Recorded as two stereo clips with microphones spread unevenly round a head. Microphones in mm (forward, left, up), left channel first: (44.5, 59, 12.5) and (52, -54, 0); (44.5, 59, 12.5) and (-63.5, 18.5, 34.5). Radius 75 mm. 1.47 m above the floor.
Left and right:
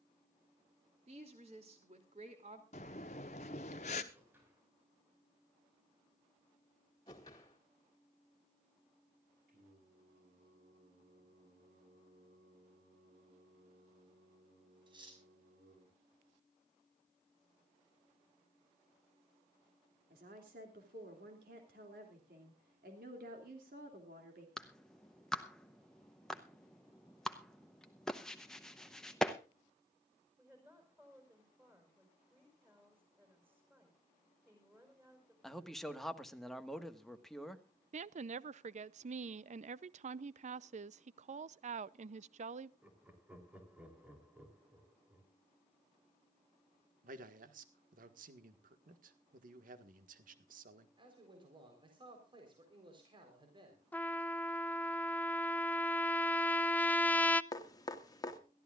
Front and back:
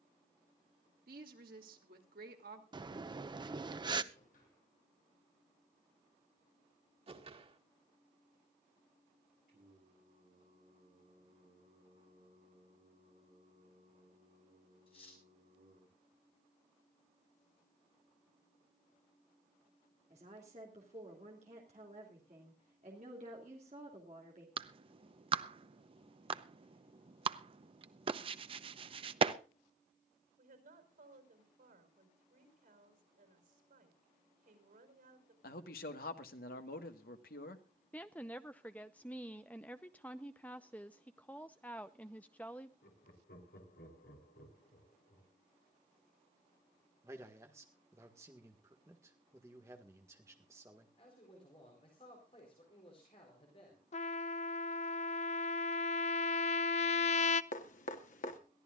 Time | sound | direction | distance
1.1 | a woman speaking | 140° right | 2.5 m
2.7 | breathing | 145° left | 0.9 m
4.1 | a whoosh | 15° right | 7.5 m
7.1 | a whoosh | 160° left | 1.9 m
9.5 | singing | 125° right | 7.5 m
14.9 | cutlery clinking | 35° right | 6 m
20.1 | a woman speaking | 110° right | 3 m
24.6 | a clap | 175° left | 0.7 m
30.4 | a woman speaking | 165° right | 5 m
35.4 | a man speaking | 10° left | 1.5 m
37.9 | a woman speaking | 65° right | 0.6 m
42.8 | laughter | 5° right | 3.5 m
47.0 | a man speaking | 85° right | 1.7 m
51.0 | a man speaking | 35° right | 4 m
53.9 | a trumpet | 30° left | 0.6 m
57.5 | dripping | 40° left | 1.7 m